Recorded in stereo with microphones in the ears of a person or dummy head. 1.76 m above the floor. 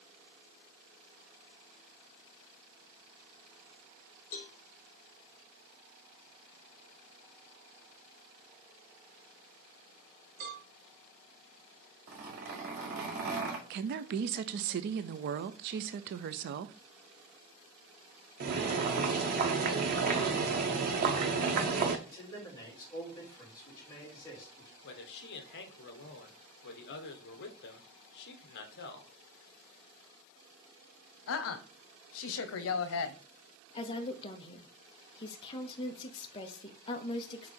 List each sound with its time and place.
4.3 s a cowbell: 45° left (ahead or behind), 0.9 m
10.4 s a cowbell: 55° right (ahead or behind), 3 m
12.1 s a zipper: 60° right (ahead or behind), 2.5 m
13.7 s a woman speaking: 55° right (ahead or behind), 0.5 m
18.4 s boiling: 45° right (ahead or behind), 0.9 m
22.1 s a man speaking: 20° left (ahead or behind), 3.5 m
24.8 s a man speaking: 60° left (ahead or behind), 1.1 m
31.3 s a woman speaking: 70° left (ahead or behind), 0.8 m
33.8 s a woman speaking: 25° left (ahead or behind), 0.9 m